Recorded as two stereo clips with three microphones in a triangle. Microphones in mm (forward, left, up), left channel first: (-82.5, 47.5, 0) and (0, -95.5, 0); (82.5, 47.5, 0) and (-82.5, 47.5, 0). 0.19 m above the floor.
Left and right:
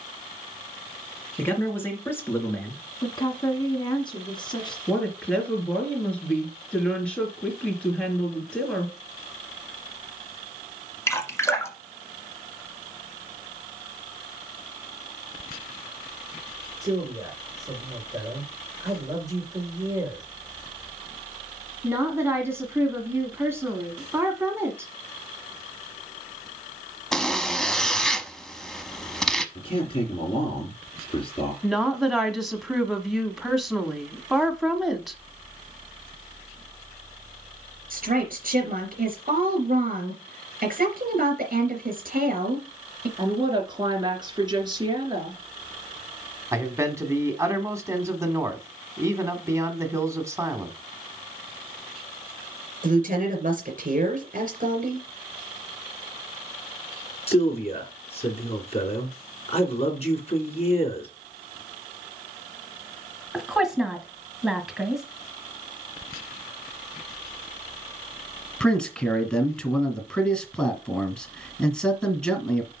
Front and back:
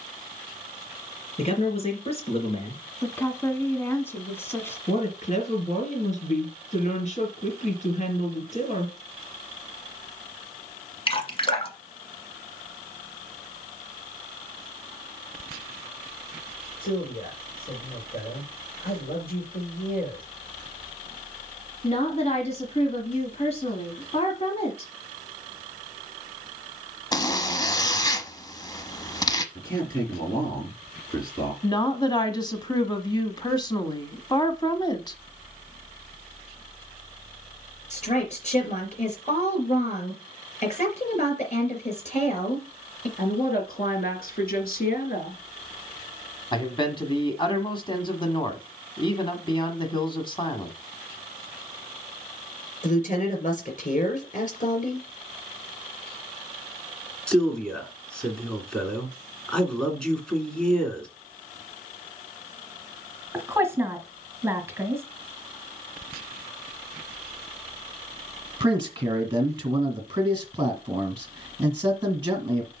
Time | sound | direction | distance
1.4 | a man speaking | 45° left | 2.5 m
3.0 | a woman speaking | 70° left | 1.6 m
4.9 | a woman speaking | 35° left | 3.5 m
11.1 | dripping | 50° left | 1.6 m
16.8 | a man speaking | 10° left | 4 m
21.8 | a woman speaking | 10° left | 1.3 m
27.1 | a zipper | 35° left | 0.7 m
29.6 | a man speaking | 75° left | 3.5 m
31.6 | a woman speaking | 30° left | 1.2 m
37.9 | a woman speaking | 40° right | 3.5 m
43.2 | a woman speaking | straight ahead | 2.5 m
46.5 | a man speaking | 5° right | 1.5 m
52.8 | a woman speaking | 35° right | 3.5 m
57.3 | a man speaking | 85° left | 2.5 m
63.3 | a woman speaking | 140° right | 1.4 m
68.6 | a man speaking | 170° right | 1.3 m